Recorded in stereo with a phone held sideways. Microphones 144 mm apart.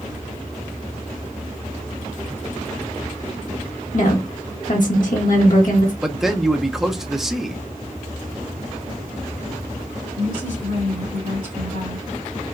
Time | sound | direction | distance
3.9 | a woman speaking | 65° left (ahead or behind) | 1.3 m
6.0 | a man speaking | centre (ahead or behind) | 0.6 m
10.2 | a woman speaking | 70° left (ahead or behind) | 3 m